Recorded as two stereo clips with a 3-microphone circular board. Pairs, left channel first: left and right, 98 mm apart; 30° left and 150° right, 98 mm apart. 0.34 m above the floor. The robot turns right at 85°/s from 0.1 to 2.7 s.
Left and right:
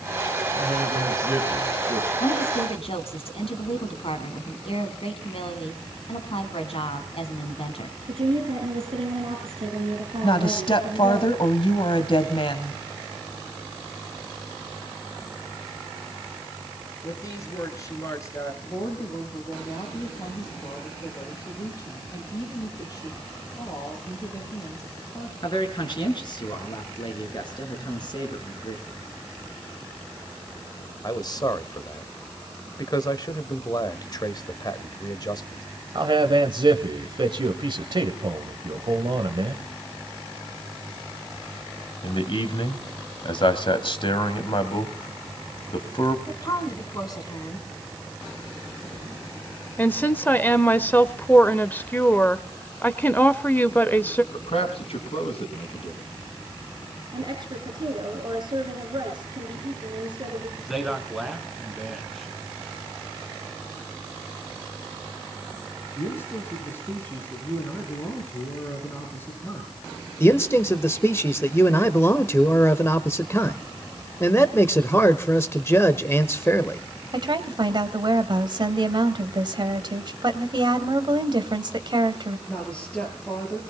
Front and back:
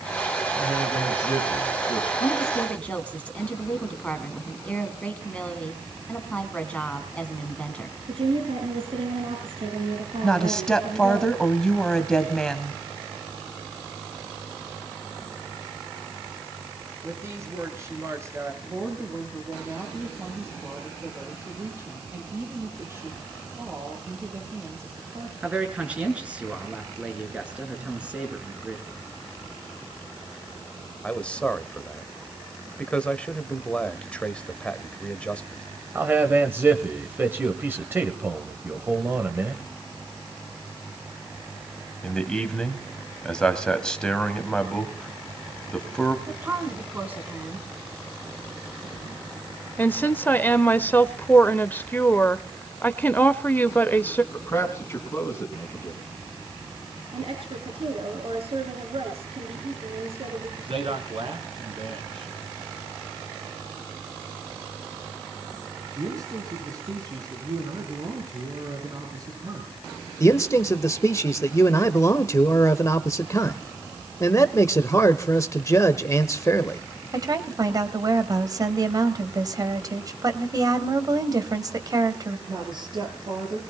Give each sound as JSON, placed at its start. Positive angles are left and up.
{"t": 0.5, "sound": "a man speaking", "azimuth_deg": -85, "distance_m": 5.5}
{"t": 2.2, "sound": "a woman speaking", "azimuth_deg": 65, "distance_m": 3.0}
{"t": 8.1, "sound": "a woman speaking", "azimuth_deg": -120, "distance_m": 9.0}
{"t": 10.2, "sound": "a woman speaking", "azimuth_deg": 115, "distance_m": 1.8}
{"t": 17.0, "sound": "a woman speaking", "azimuth_deg": 150, "distance_m": 4.5}
{"t": 18.6, "sound": "a woman speaking", "azimuth_deg": 145, "distance_m": 7.5}
{"t": 25.4, "sound": "a man speaking", "azimuth_deg": 135, "distance_m": 5.5}
{"t": 31.0, "sound": "a man speaking", "azimuth_deg": 105, "distance_m": 1.2}
{"t": 36.0, "sound": "a man speaking", "azimuth_deg": -85, "distance_m": 1.4}
{"t": 42.0, "sound": "a man speaking", "azimuth_deg": 110, "distance_m": 2.0}
{"t": 46.3, "sound": "a woman speaking", "azimuth_deg": 140, "distance_m": 3.5}
{"t": 49.8, "sound": "a woman speaking", "azimuth_deg": 60, "distance_m": 0.8}
{"t": 54.3, "sound": "a man speaking", "azimuth_deg": 95, "distance_m": 3.5}
{"t": 57.1, "sound": "a woman speaking", "azimuth_deg": -130, "distance_m": 4.5}
{"t": 60.6, "sound": "a man speaking", "azimuth_deg": -175, "distance_m": 3.5}
{"t": 66.0, "sound": "a man speaking", "azimuth_deg": 160, "distance_m": 5.0}
{"t": 70.2, "sound": "a man speaking", "azimuth_deg": 50, "distance_m": 0.9}
{"t": 77.1, "sound": "a woman speaking", "azimuth_deg": -110, "distance_m": 1.8}
{"t": 82.5, "sound": "a woman speaking", "azimuth_deg": 170, "distance_m": 8.0}